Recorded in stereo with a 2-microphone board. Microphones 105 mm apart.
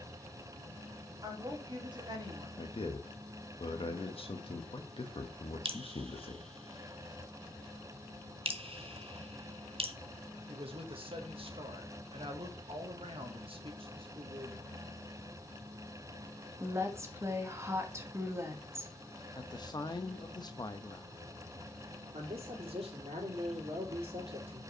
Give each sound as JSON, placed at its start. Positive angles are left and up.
{"t": 1.2, "sound": "a woman speaking", "side_deg": -45, "distance_m": 2.5}
{"t": 2.6, "sound": "a man speaking", "side_deg": 65, "distance_m": 0.9}
{"t": 5.7, "sound": "dripping", "side_deg": -65, "distance_m": 0.8}
{"t": 10.5, "sound": "a man speaking", "side_deg": -60, "distance_m": 1.4}
{"t": 16.6, "sound": "a woman speaking", "side_deg": -25, "distance_m": 1.3}
{"t": 19.4, "sound": "a man speaking", "side_deg": 40, "distance_m": 0.8}
{"t": 22.1, "sound": "a man speaking", "side_deg": -70, "distance_m": 2.5}